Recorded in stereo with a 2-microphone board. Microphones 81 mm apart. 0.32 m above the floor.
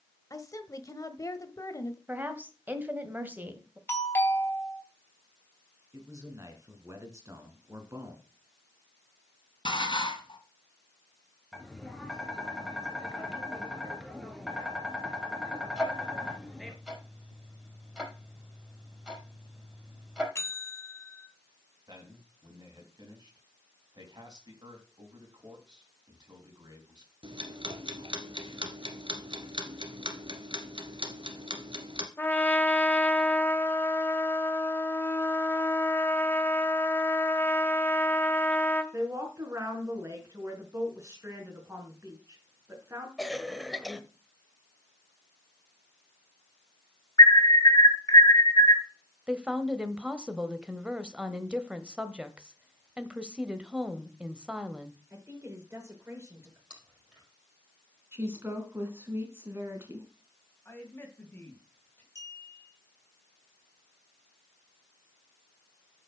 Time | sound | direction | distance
0.3 | a woman speaking | 40° left (ahead or behind) | 1.2 m
2.1 | a woman speaking | 20° right (ahead or behind) | 1.7 m
3.9 | a doorbell | 30° left (ahead or behind) | 2.5 m
5.9 | a man speaking | 35° right (ahead or behind) | 3 m
9.7 | dishes clattering | 75° left (ahead or behind) | 1.9 m
11.5 | tapping | 5° left (ahead or behind) | 1.7 m
15.8 | ticking | 10° right (ahead or behind) | 5 m
20.4 | a bell | 35° left (ahead or behind) | 0.9 m
21.9 | a man speaking | 55° right (ahead or behind) | 3 m
27.2 | ticking | 75° right (ahead or behind) | 1.5 m
32.2 | a trumpet | 25° left (ahead or behind) | 1.4 m
38.9 | a woman speaking | 35° right (ahead or behind) | 4 m
43.2 | a cough | centre (ahead or behind) | 1.2 m
47.2 | an alarm | 50° left (ahead or behind) | 3 m
49.3 | a woman speaking | 10° right (ahead or behind) | 1.2 m
55.1 | a woman speaking | 30° right (ahead or behind) | 5 m
56.7 | chewing | 10° right (ahead or behind) | 5 m
58.1 | a woman speaking | 30° right (ahead or behind) | 3.5 m
60.6 | a man speaking | 30° left (ahead or behind) | 2.5 m
62.1 | a clink | 50° right (ahead or behind) | 3.5 m